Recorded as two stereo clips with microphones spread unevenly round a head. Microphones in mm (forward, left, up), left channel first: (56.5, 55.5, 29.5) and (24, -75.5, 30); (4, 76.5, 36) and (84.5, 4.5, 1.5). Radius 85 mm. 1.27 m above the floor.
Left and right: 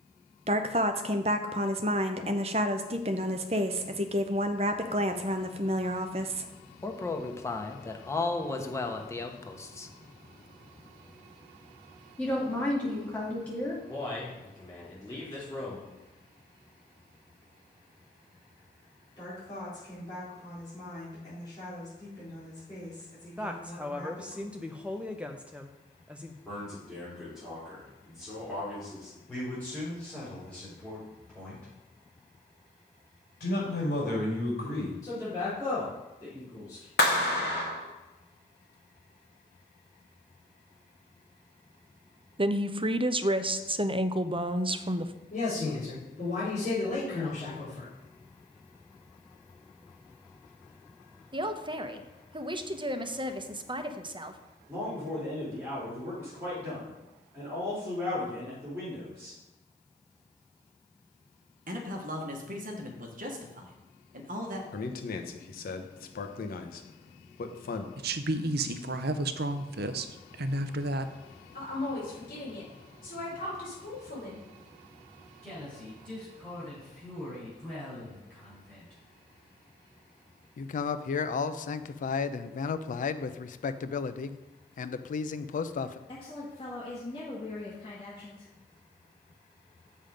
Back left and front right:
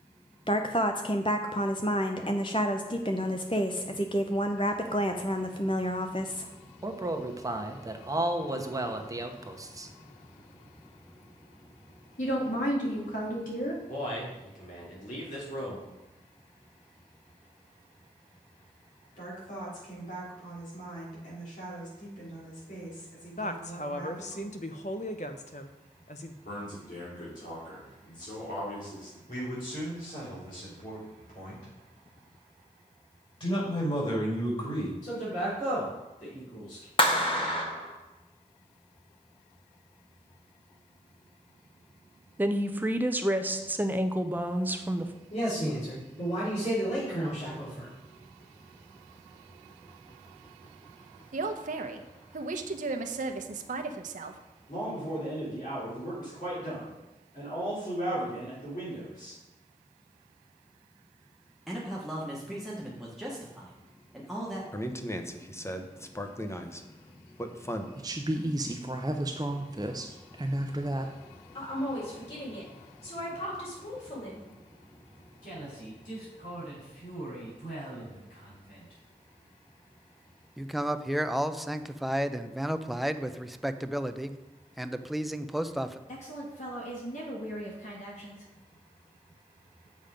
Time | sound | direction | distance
0.5 | a woman speaking | 155° right | 0.5 m
6.8 | a man speaking | 5° left | 1.2 m
12.2 | a woman speaking | 160° left | 2 m
13.9 | a man speaking | 145° left | 3 m
19.2 | a woman speaking | 145° left | 4 m
23.4 | a woman speaking | 175° left | 0.5 m
26.4 | a man speaking | 170° left | 3.5 m
29.3 | a man speaking | 160° left | 4.5 m
33.4 | a man speaking | 100° left | 5 m
35.0 | a man speaking | 145° left | 3.5 m
37.0 | a clap | 100° left | 1.8 m
42.4 | a woman speaking | 80° right | 0.5 m
45.3 | a man speaking | 120° left | 4.5 m
51.3 | a man speaking | 50° right | 0.8 m
54.7 | a man speaking | straight behind | 3.5 m
61.7 | a man speaking | 125° right | 1.4 m
64.7 | a man speaking | 70° left | 1.1 m
68.0 | a woman speaking | 110° right | 0.5 m
71.5 | a woman speaking | 110° left | 4.5 m
75.4 | a man speaking | 160° left | 4.5 m
80.6 | a man speaking | 50° left | 0.6 m
86.1 | a woman speaking | 140° left | 1.5 m